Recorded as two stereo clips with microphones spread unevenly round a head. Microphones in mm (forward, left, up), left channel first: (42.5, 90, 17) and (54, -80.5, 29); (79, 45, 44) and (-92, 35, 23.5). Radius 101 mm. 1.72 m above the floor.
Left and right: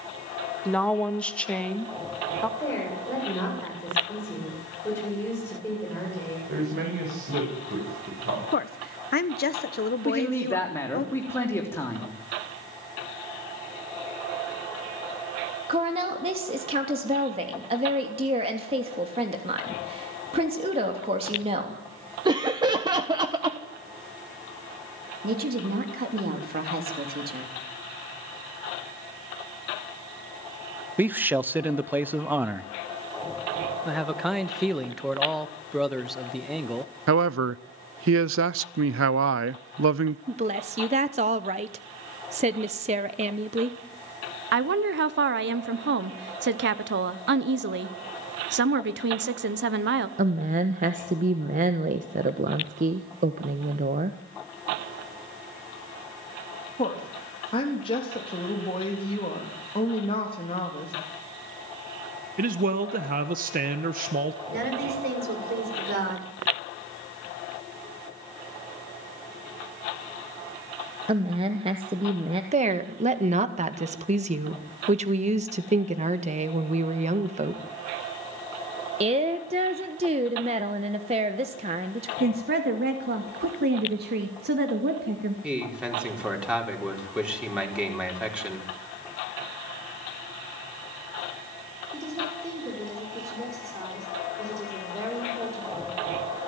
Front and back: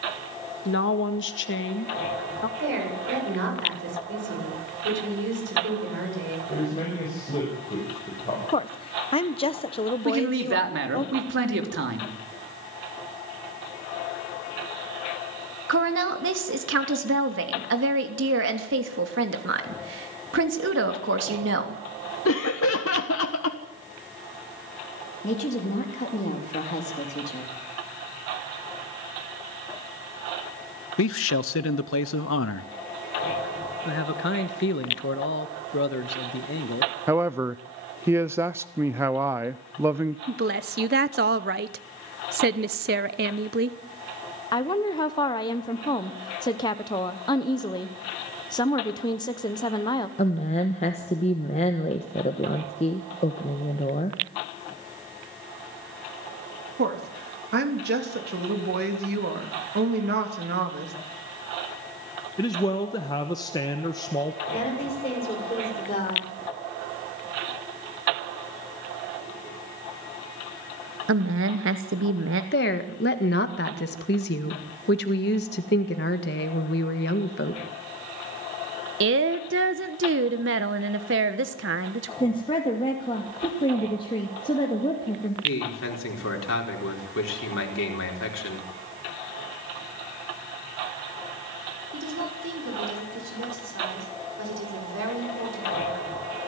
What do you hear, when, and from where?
0.7 s a woman speaking: 10° left, 2.0 m
2.6 s a woman speaking: 175° left, 8.5 m
6.5 s a man speaking: 60° right, 6.5 m
8.5 s a woman speaking: 60° left, 1.3 m
10.1 s a man speaking: 175° left, 3.5 m
15.7 s a woman speaking: 150° right, 3 m
22.2 s laughter: 20° right, 1.2 m
25.2 s a woman speaking: 55° right, 4 m
31.0 s a man speaking: 5° right, 0.9 m
33.9 s a man speaking: straight ahead, 1.3 m
37.1 s a man speaking: 95° right, 0.5 m
40.3 s a woman speaking: 135° right, 0.7 m
44.5 s a woman speaking: 70° right, 1.2 m
50.2 s a woman speaking: 50° right, 1.1 m
56.8 s a woman speaking: 160° left, 3.5 m
62.4 s a man speaking: 60° right, 1.0 m
64.5 s a woman speaking: 60° right, 6 m
71.1 s a woman speaking: 150° right, 1.2 m
72.5 s a woman speaking: 40° right, 1.8 m
79.0 s a woman speaking: 145° right, 1.1 m
82.2 s a woman speaking: 65° right, 2 m
85.4 s a man speaking: 5° right, 4.5 m
91.9 s a woman speaking: 160° right, 6.5 m